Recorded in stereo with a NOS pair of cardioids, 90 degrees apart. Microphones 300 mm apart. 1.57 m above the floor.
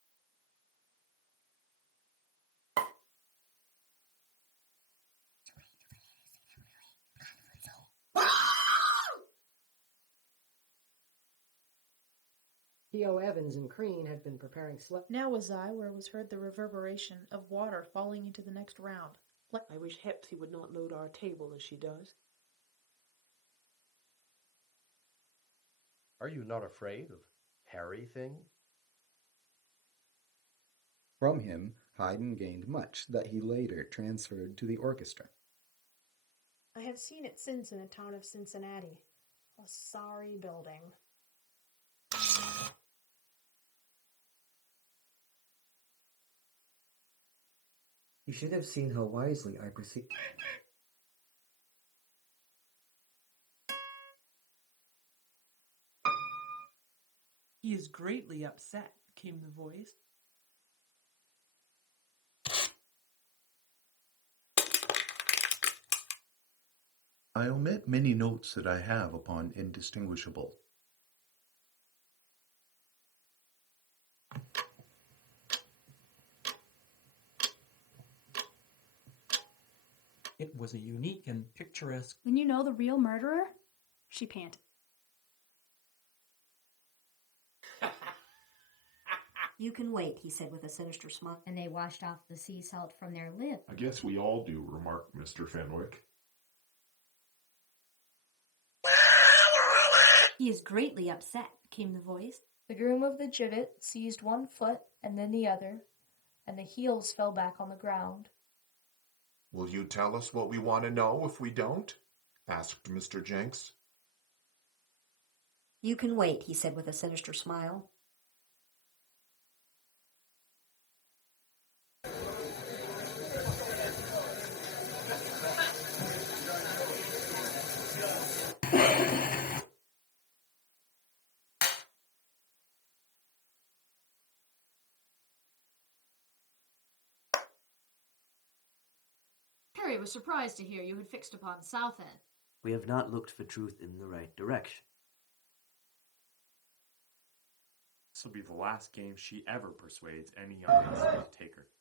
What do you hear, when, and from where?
2.8 s a pop: 50° right, 0.6 m
5.5 s whispering: 30° right, 0.6 m
8.2 s a scream: 65° right, 0.9 m
12.9 s a man speaking: 60° right, 0.6 m
15.1 s a woman speaking: 40° right, 0.6 m
19.7 s a woman speaking: 70° right, 0.6 m
26.2 s a man speaking: 5° left, 0.5 m
31.2 s a man speaking: 35° right, 0.5 m
36.8 s a woman speaking: 25° left, 0.6 m
42.1 s a camera shutter: 65° right, 0.8 m
48.3 s a man speaking: 50° right, 0.6 m
50.1 s a bird: 60° right, 0.8 m
53.7 s a guitar: 60° right, 0.8 m
56.0 s a piano: 70° right, 1.1 m
57.6 s a woman speaking: 45° right, 0.6 m
62.5 s tape being pulled: 15° left, 0.6 m
64.6 s crushing: 40° left, 0.5 m
67.3 s a man speaking: 50° right, 0.7 m
74.3 s ticking: 50° right, 0.6 m
80.4 s a man speaking: 30° left, 0.6 m
82.2 s a woman speaking: 60° left, 0.5 m
87.6 s laughter: 65° right, 0.7 m
89.6 s a woman speaking: 70° right, 1.1 m
91.5 s a woman speaking: 30° left, 0.7 m
93.7 s a man speaking: 65° right, 0.9 m
98.8 s a shout: 10° left, 0.5 m
100.4 s a woman speaking: 70° right, 1.0 m
102.7 s a woman speaking: 30° left, 0.7 m
109.5 s a man speaking: 70° right, 0.8 m
115.8 s a woman speaking: 65° right, 0.8 m
122.0 s frying: 35° left, 0.6 m
128.6 s a cough: 30° left, 0.8 m
131.6 s a clap: 30° left, 0.7 m
137.3 s a clap: 10° left, 0.6 m
139.8 s a woman speaking: 70° right, 1.1 m
142.6 s a man speaking: 60° left, 0.6 m
148.2 s a man speaking: 50° right, 0.7 m
150.7 s a shout: 65° right, 0.8 m